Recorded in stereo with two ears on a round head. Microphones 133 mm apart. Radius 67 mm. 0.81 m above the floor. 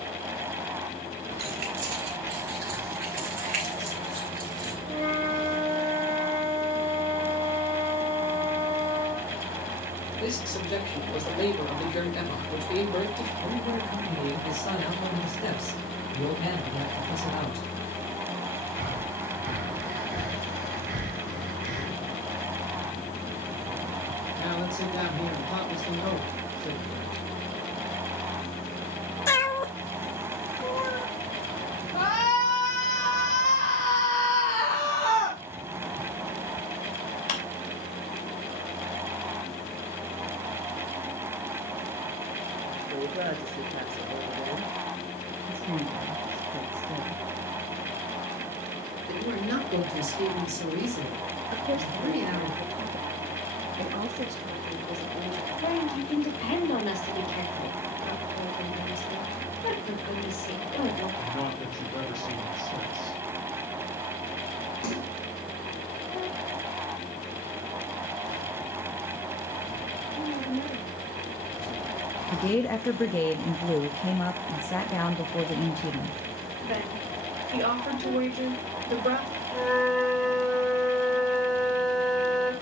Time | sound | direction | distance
1.4 | keys jangling | 65° right (ahead or behind) | 3.5 m
4.9 | a flute | 40° right (ahead or behind) | 5 m
10.2 | a man speaking | 35° left (ahead or behind) | 4 m
13.4 | a man speaking | 45° left (ahead or behind) | 5 m
18.8 | breathing | 65° right (ahead or behind) | 2.5 m
24.4 | a man speaking | 30° left (ahead or behind) | 3 m
29.3 | a cat meowing | 20° left (ahead or behind) | 0.6 m
31.9 | a shout | 40° left (ahead or behind) | 4 m
37.3 | a clap | 60° left (ahead or behind) | 3 m
42.9 | a woman speaking | 40° right (ahead or behind) | 1.0 m
45.5 | a woman speaking | 15° right (ahead or behind) | 1.0 m
49.1 | a woman speaking | 70° right (ahead or behind) | 2.5 m
51.5 | a woman speaking | 50° right (ahead or behind) | 1.4 m
55.6 | a woman speaking | 45° left (ahead or behind) | 3 m
61.2 | a man speaking | 30° left (ahead or behind) | 3 m
64.8 | a splash | 35° left (ahead or behind) | 1.9 m
70.1 | a woman speaking | 65° left (ahead or behind) | 4 m
72.3 | a woman speaking | 15° left (ahead or behind) | 0.7 m
76.6 | a woman speaking | 55° right (ahead or behind) | 4 m
79.5 | a flute | 5° left (ahead or behind) | 1.3 m